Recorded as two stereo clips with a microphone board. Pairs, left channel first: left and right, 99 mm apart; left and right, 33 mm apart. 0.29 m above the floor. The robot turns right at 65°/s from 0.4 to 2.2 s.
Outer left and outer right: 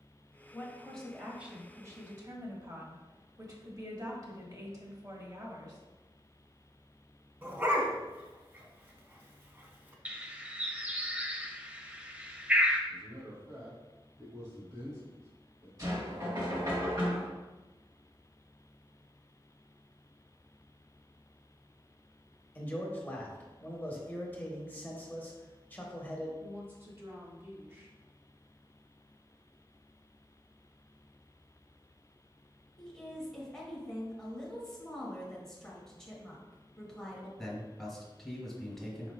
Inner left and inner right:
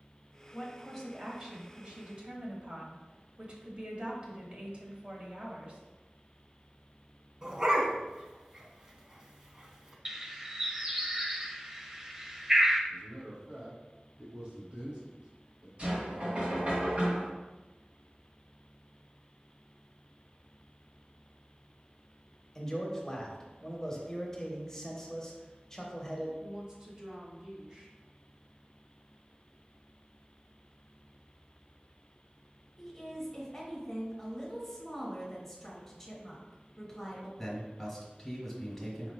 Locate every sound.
0.5 s a woman speaking: 145° left, 1.1 m; by 5.8 s 105° right, 1.1 m
7.4 s a dog barking: 20° right (ahead or behind), 0.7 m
10.1 s a bird: 15° right (ahead or behind), 0.5 m
12.9 s a man speaking: 35° right (ahead or behind), 1.5 m
15.8 s knocking: 40° right (ahead or behind), 1.6 m
22.6 s a man speaking: 20° left (ahead or behind), 0.9 m
26.4 s a woman speaking: 25° right (ahead or behind), 1.1 m
32.8 s a woman speaking: 5° left (ahead or behind), 1.2 m
37.4 s a man speaking: 5° left (ahead or behind), 1.1 m